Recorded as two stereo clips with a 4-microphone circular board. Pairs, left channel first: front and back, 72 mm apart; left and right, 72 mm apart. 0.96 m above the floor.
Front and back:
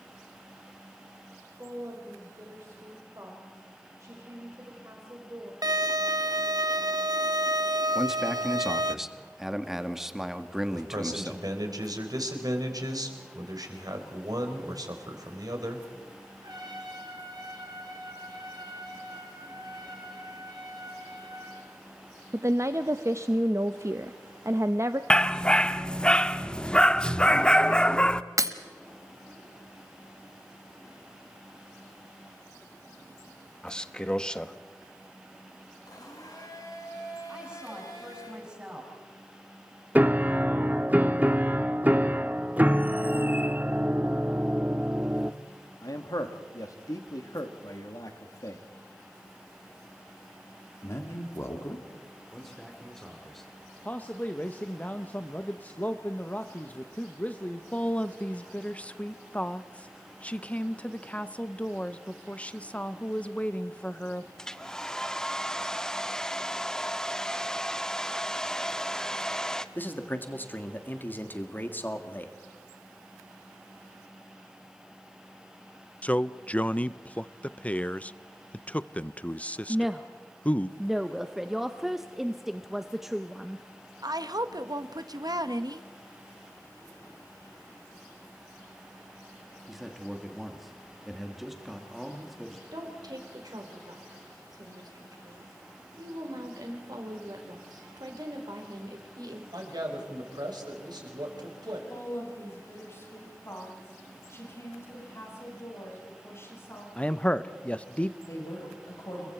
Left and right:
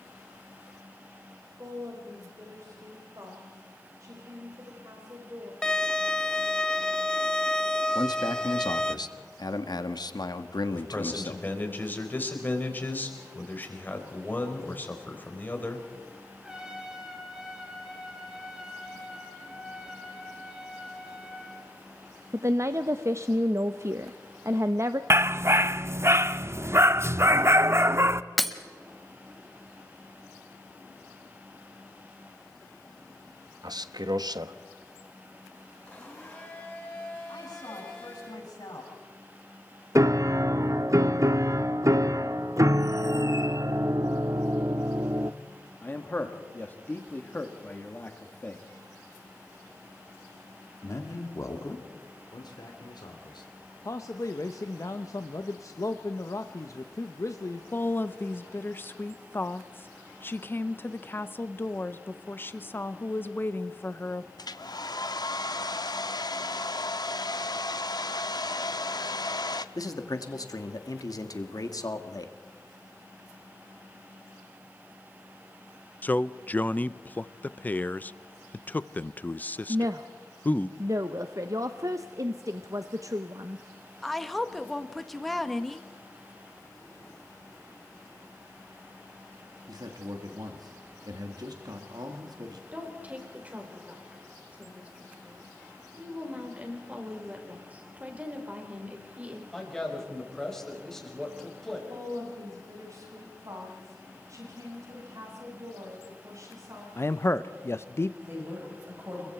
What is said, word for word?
Full of these bittersweet thoughts, she came to the castle door. Once back in his office, Adam Adams smiled grimly to himself. Present advantages or disadvantages, whether she had the one or suffered from the other. But the Knight of the Fish knew no fear, and had never... Asquerosa. Hurt, yes, deeply hurt by your lack of faith. Manny Welcome? Once back in his office. Possibly racing down some rugged slope in the Rockies with two grizzlies. Full of these bittersweet thoughts, she came to the castle doors before she saw who was waiting for her. This is the principal stream that empties into Great Salt Lake. So Johnny plucked the pears and took them to his sister. No. Who? No, Wilfred. Your first instinct was the true one. I hope it won't put you out any. He set to work at once and had just got all his fish. Don't take the trouble now, said Mister We will mount and follow you at once to identify him if he is. I gather from the press that this is what took place. All of these bittersweet thoughts. She came to the castle door before she saw. I am hurt, yes, deeply wounded, according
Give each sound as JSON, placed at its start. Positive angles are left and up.
{"t": 1.6, "sound": "a woman speaking", "azimuth_deg": -135, "distance_m": 3.5}
{"t": 5.6, "sound": "a violin", "azimuth_deg": 165, "distance_m": 0.9}
{"t": 8.0, "sound": "a man speaking", "azimuth_deg": 95, "distance_m": 1.6}
{"t": 10.7, "sound": "a man speaking", "azimuth_deg": 150, "distance_m": 4.0}
{"t": 16.4, "sound": "a trumpet", "azimuth_deg": -170, "distance_m": 4.5}
{"t": 22.3, "sound": "a woman speaking", "azimuth_deg": -135, "distance_m": 0.7}
{"t": 25.1, "sound": "a dog barking", "azimuth_deg": -70, "distance_m": 0.6}
{"t": 28.4, "sound": "breaking glass", "azimuth_deg": 175, "distance_m": 1.0}
{"t": 33.6, "sound": "a man speaking", "azimuth_deg": -80, "distance_m": 0.9}
{"t": 35.9, "sound": "a blender", "azimuth_deg": 15, "distance_m": 8.5}
{"t": 37.3, "sound": "a woman speaking", "azimuth_deg": 105, "distance_m": 7.5}
{"t": 40.0, "sound": "a piano", "azimuth_deg": -120, "distance_m": 0.7}
{"t": 45.8, "sound": "a man speaking", "azimuth_deg": 30, "distance_m": 2.0}
{"t": 50.8, "sound": "a man speaking", "azimuth_deg": 50, "distance_m": 2.5}
{"t": 52.3, "sound": "a man speaking", "azimuth_deg": 85, "distance_m": 2.5}
{"t": 53.9, "sound": "a man speaking", "azimuth_deg": 60, "distance_m": 1.0}
{"t": 57.7, "sound": "a woman speaking", "azimuth_deg": 55, "distance_m": 0.9}
{"t": 64.4, "sound": "a hair dryer", "azimuth_deg": 80, "distance_m": 0.9}
{"t": 69.8, "sound": "a man speaking", "azimuth_deg": 60, "distance_m": 1.9}
{"t": 76.0, "sound": "a man speaking", "azimuth_deg": 50, "distance_m": 0.5}
{"t": 79.7, "sound": "a woman speaking", "azimuth_deg": -95, "distance_m": 0.9}
{"t": 84.0, "sound": "a woman speaking", "azimuth_deg": 175, "distance_m": 1.3}
{"t": 89.7, "sound": "a man speaking", "azimuth_deg": -90, "distance_m": 2.0}
{"t": 92.7, "sound": "a woman speaking", "azimuth_deg": -160, "distance_m": 4.5}
{"t": 99.5, "sound": "a man speaking", "azimuth_deg": 175, "distance_m": 6.0}
{"t": 101.9, "sound": "a woman speaking", "azimuth_deg": -55, "distance_m": 8.5}
{"t": 107.0, "sound": "a man speaking", "azimuth_deg": 65, "distance_m": 0.8}
{"t": 108.3, "sound": "a woman speaking", "azimuth_deg": -35, "distance_m": 5.0}